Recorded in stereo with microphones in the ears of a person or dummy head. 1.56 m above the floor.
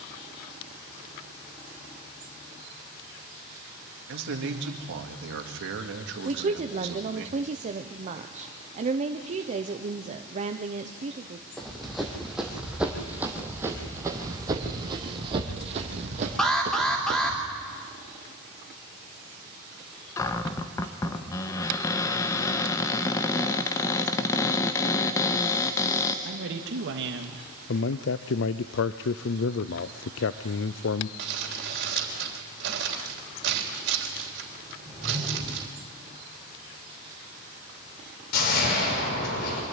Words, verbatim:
As their names imply, they are fair natural We quitted examples London on the of twenty-seventh of March and remained a few days at Windsor, rambling in its beautiful... I'm ready too, I am. A month after my departure from Rivermouth, the captain informed...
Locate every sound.
4.1 s a man speaking: 70° right (ahead or behind), 2 m
6.2 s a woman speaking: 35° right (ahead or behind), 0.8 m
11.6 s running footsteps: centre (ahead or behind), 3.5 m; by 17.4 s 50° right (ahead or behind), 2.5 m
16.4 s an alarm: 5° left (ahead or behind), 3 m
20.2 s a cupboard door: 15° left (ahead or behind), 0.9 m
26.2 s a man speaking: 70° right (ahead or behind), 1.4 m
27.7 s a man speaking: 70° left (ahead or behind), 0.5 m
31.2 s crumpling: 70° right (ahead or behind), 3.5 m
34.9 s a whoosh: 5° right (ahead or behind), 6 m
38.3 s a whoosh: 55° left (ahead or behind), 6 m